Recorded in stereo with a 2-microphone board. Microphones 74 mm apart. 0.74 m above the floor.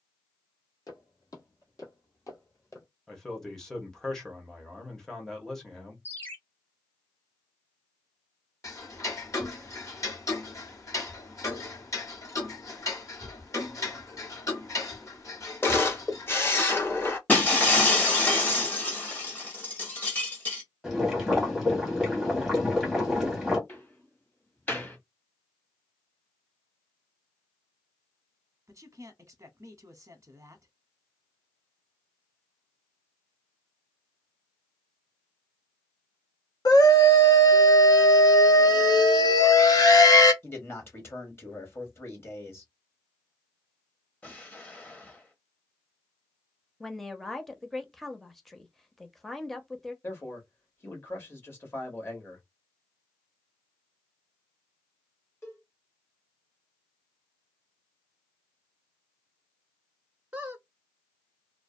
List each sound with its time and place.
0.9 s footsteps: 50° left (ahead or behind), 1.6 m; by 2.9 s 35° left (ahead or behind), 1.3 m
3.1 s a man speaking: 5° left (ahead or behind), 0.9 m
6.0 s a ringtone: 25° left (ahead or behind), 0.8 m
8.6 s ticking: 45° left (ahead or behind), 0.9 m
15.6 s a camera shutter: 30° left (ahead or behind), 0.8 m
17.3 s breaking glass: 25° left (ahead or behind), 1.0 m
20.8 s boiling: centre (ahead or behind), 1.2 m
23.7 s a door slam: 25° left (ahead or behind), 1.1 m
28.7 s a man speaking: 40° right (ahead or behind), 0.7 m
36.6 s a scream: 55° left (ahead or behind), 0.7 m
40.4 s a man speaking: 35° left (ahead or behind), 1.2 m
44.2 s an explosion: 20° left (ahead or behind), 0.7 m
46.8 s a woman speaking: centre (ahead or behind), 0.6 m
50.0 s a man speaking: 35° left (ahead or behind), 1.2 m
55.4 s a cowbell: 35° left (ahead or behind), 1.1 m
60.3 s a squeak: 20° right (ahead or behind), 0.7 m